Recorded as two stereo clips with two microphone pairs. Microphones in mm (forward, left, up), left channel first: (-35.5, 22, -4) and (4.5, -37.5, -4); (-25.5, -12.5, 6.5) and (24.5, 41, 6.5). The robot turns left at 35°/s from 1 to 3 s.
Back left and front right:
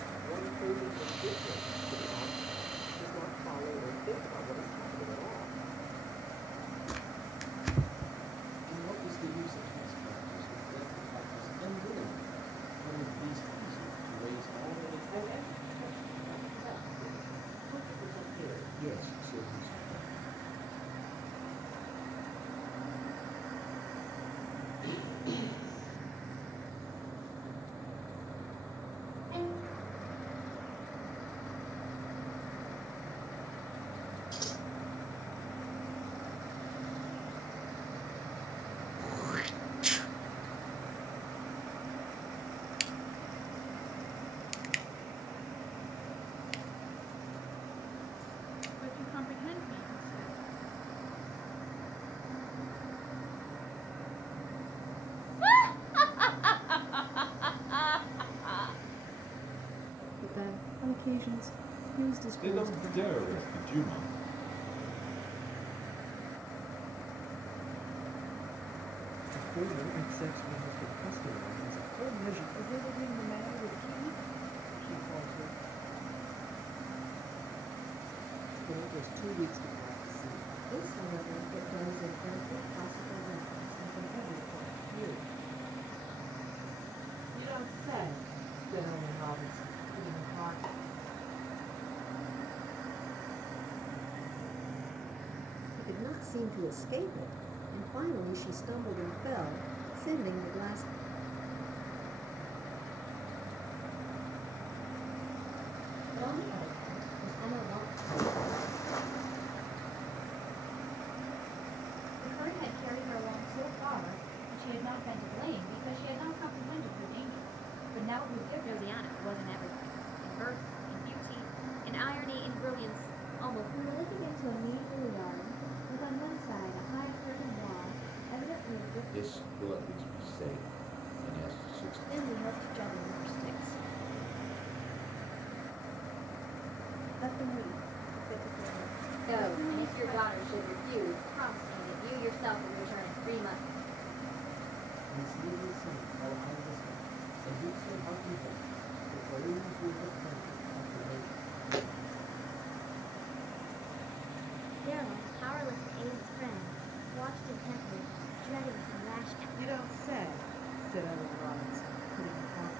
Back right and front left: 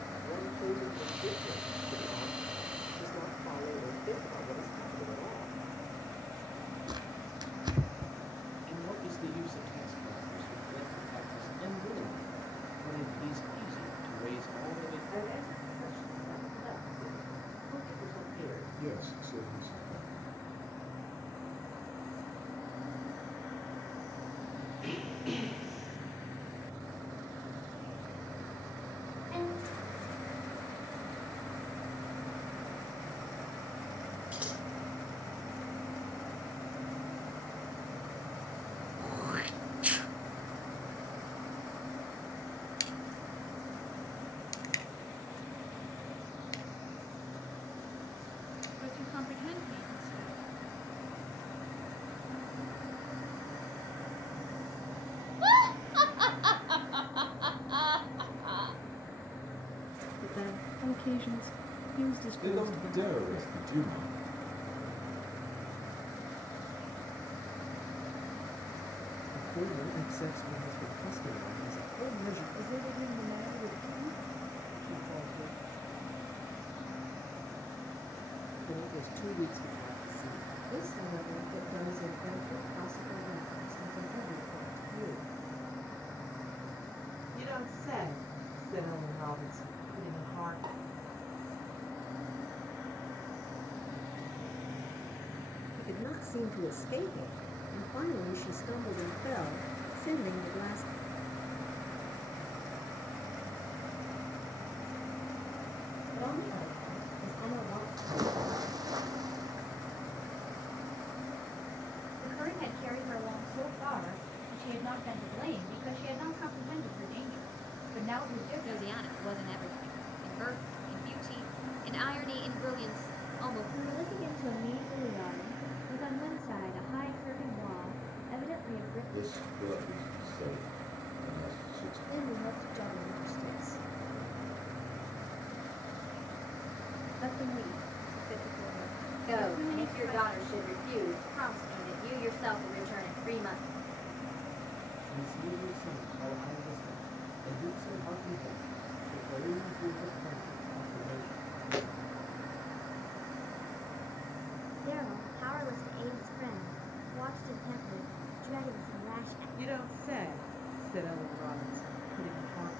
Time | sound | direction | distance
0.2 | a man speaking | 110° right | 3.5 m
6.9 | tearing paper | 35° left | 1.2 m
8.7 | a man speaking | 50° right | 4 m
15.1 | a man speaking | 45° right | 7 m
18.8 | a man speaking | 5° right | 2.5 m
24.8 | throat clearing | 135° left | 1.0 m
29.3 | a violin | 30° right | 9 m
34.3 | scissors | 115° left | 3 m
39.0 | throat clearing | 10° left | 1.0 m
42.8 | a crack | 145° right | 1.0 m
48.8 | a woman speaking | 125° left | 1.5 m
55.4 | a giggle | 55° left | 1.0 m
60.2 | a woman speaking | 75° right | 1.8 m
62.4 | a man speaking | 60° left | 3 m
69.3 | a man speaking | 100° right | 1.8 m
72.5 | a woman speaking | 65° left | 2 m
78.7 | a woman speaking | 90° right | 1.7 m
80.7 | a woman speaking | 5° left | 1.7 m
87.3 | a woman speaking | 45° right | 9 m
90.6 | a pop | 40° left | 3 m
95.8 | a woman speaking | 85° right | 1.8 m
106.2 | a woman speaking | 70° right | 3.5 m
108.0 | a splash | 80° left | 1.0 m
112.2 | a woman speaking | 25° right | 9.5 m
118.7 | a woman speaking | 160° left | 1.5 m
123.8 | a woman speaking | 150° left | 1.8 m
129.1 | a man speaking | 30° left | 2.5 m
132.1 | a woman speaking | 165° right | 1.8 m
137.2 | a woman speaking | 155° left | 3 m
139.3 | a woman speaking | 40° right | 8 m
145.1 | a man speaking | 25° right | 7 m
151.7 | breaking glass | 20° right | 5.5 m
154.8 | a woman speaking | 15° left | 1.4 m
159.6 | a woman speaking | 10° right | 1.7 m